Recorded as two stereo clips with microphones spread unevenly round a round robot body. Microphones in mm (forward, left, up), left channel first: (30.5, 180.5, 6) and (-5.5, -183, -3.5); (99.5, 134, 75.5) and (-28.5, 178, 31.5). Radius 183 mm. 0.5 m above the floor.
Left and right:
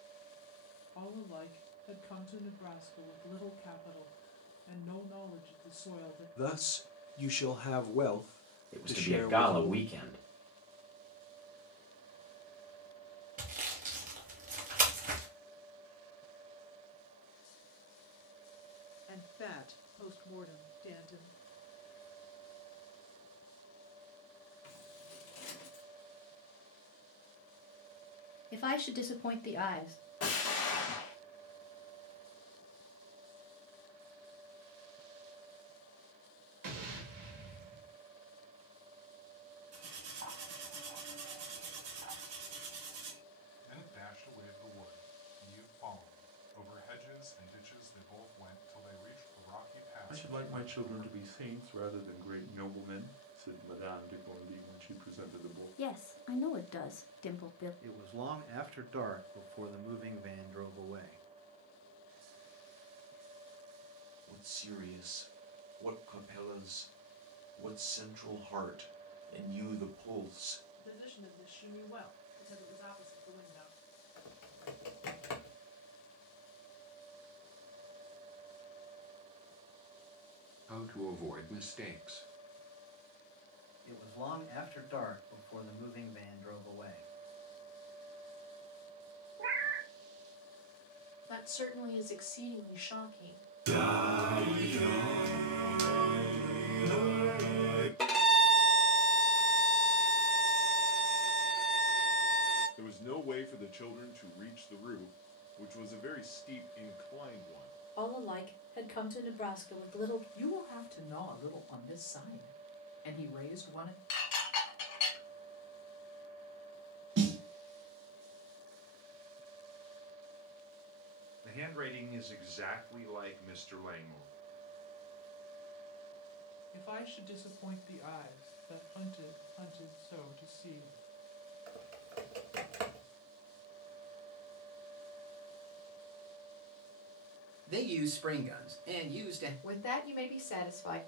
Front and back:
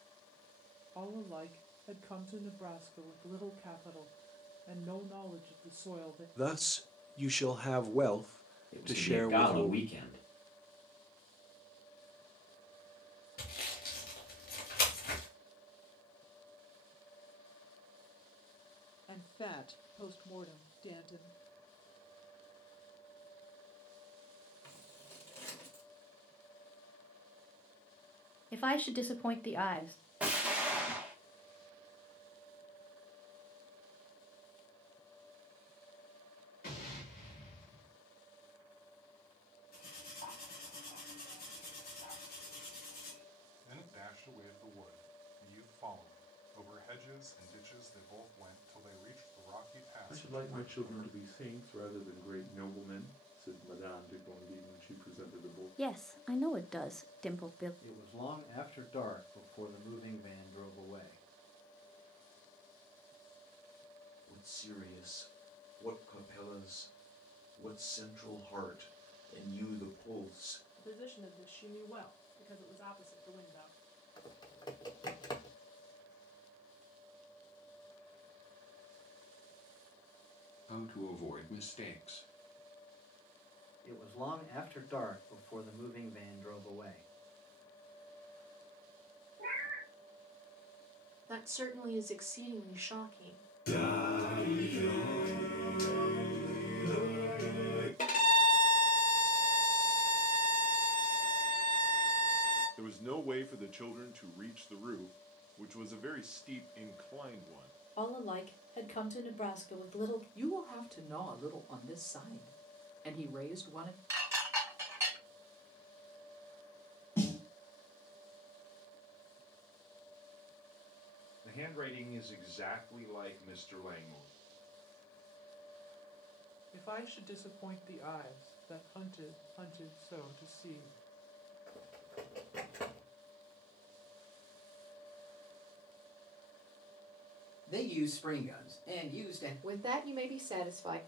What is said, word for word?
all alike had come to Nebraska with little capital and no knowledge of the soil that... Thus you shall have wealth it was to share with... It was a gala weekend. And fat post-mortem, Danton. If I should disappoint the eyes, I should like my children to be saints rather than great noblemen, said Madame de Bondy when she presented the bowl. Yes, I know it does, dimpled Bill. It was long after dark before the moving van drove away. What Sirius, what Capellas, what central heart, and you the pulse. The position of this she knew well, because it was opposite the window. How to avoid mistakes. It was long after dark before the moving van drove away. That certainly is exceedingly shocking. There was no way for the children to reach the roof, which was a very steep, inclined one. All alike had come to Nebraska with little... You will have to gnaw a little on this side. And he raised one... The handwriting is exactly like Mister Langmuir. If I should disappoint the eyes that hunted, hunted so to see... They use spring guns, and used and... With that you may be satisfied.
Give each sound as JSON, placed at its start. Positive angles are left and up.
{"t": 0.9, "sound": "a woman speaking", "azimuth_deg": 115, "distance_m": 0.9}
{"t": 6.4, "sound": "a man speaking", "azimuth_deg": 95, "distance_m": 0.8}
{"t": 8.7, "sound": "a man speaking", "azimuth_deg": -10, "distance_m": 1.4}
{"t": 13.4, "sound": "sawing", "azimuth_deg": -25, "distance_m": 1.3}
{"t": 19.1, "sound": "a woman speaking", "azimuth_deg": 45, "distance_m": 0.8}
{"t": 24.6, "sound": "scissors", "azimuth_deg": 60, "distance_m": 2.5}
{"t": 28.5, "sound": "a woman speaking", "azimuth_deg": 95, "distance_m": 0.8}
{"t": 30.2, "sound": "an explosion", "azimuth_deg": 110, "distance_m": 1.4}
{"t": 36.6, "sound": "an explosion", "azimuth_deg": -60, "distance_m": 2.0}
{"t": 39.7, "sound": "cutlery clinking", "azimuth_deg": -45, "distance_m": 1.6}
{"t": 43.6, "sound": "a man speaking", "azimuth_deg": 105, "distance_m": 3.0}
{"t": 50.1, "sound": "a man speaking", "azimuth_deg": -110, "distance_m": 1.2}
{"t": 55.8, "sound": "a woman speaking", "azimuth_deg": 90, "distance_m": 0.8}
{"t": 57.8, "sound": "a man speaking", "azimuth_deg": -75, "distance_m": 0.8}
{"t": 64.3, "sound": "a man speaking", "azimuth_deg": -100, "distance_m": 1.8}
{"t": 70.8, "sound": "a woman speaking", "azimuth_deg": 70, "distance_m": 1.3}
{"t": 74.2, "sound": "typing on a keyboard", "azimuth_deg": 50, "distance_m": 1.3}
{"t": 80.7, "sound": "a man speaking", "azimuth_deg": -15, "distance_m": 1.2}
{"t": 83.8, "sound": "a man speaking", "azimuth_deg": 70, "distance_m": 2.5}
{"t": 89.4, "sound": "a cat meowing", "azimuth_deg": -155, "distance_m": 0.6}
{"t": 91.3, "sound": "a woman speaking", "azimuth_deg": 100, "distance_m": 2.0}
{"t": 93.7, "sound": "singing", "azimuth_deg": -55, "distance_m": 0.8}
{"t": 98.0, "sound": "a violin", "azimuth_deg": -5, "distance_m": 1.3}
{"t": 102.8, "sound": "a man speaking", "azimuth_deg": 125, "distance_m": 0.7}
{"t": 108.0, "sound": "a woman speaking", "azimuth_deg": 20, "distance_m": 1.6}
{"t": 110.3, "sound": "a woman speaking", "azimuth_deg": 75, "distance_m": 2.5}
{"t": 114.1, "sound": "dishes clattering", "azimuth_deg": 90, "distance_m": 3.0}
{"t": 117.2, "sound": "a snare drum", "azimuth_deg": -110, "distance_m": 0.6}
{"t": 121.4, "sound": "a man speaking", "azimuth_deg": -80, "distance_m": 1.4}
{"t": 126.7, "sound": "a woman speaking", "azimuth_deg": 60, "distance_m": 1.5}
{"t": 131.7, "sound": "typing on a keyboard", "azimuth_deg": -105, "distance_m": 1.5}
{"t": 137.7, "sound": "a man speaking", "azimuth_deg": -95, "distance_m": 1.2}
{"t": 139.6, "sound": "a woman speaking", "azimuth_deg": 120, "distance_m": 1.5}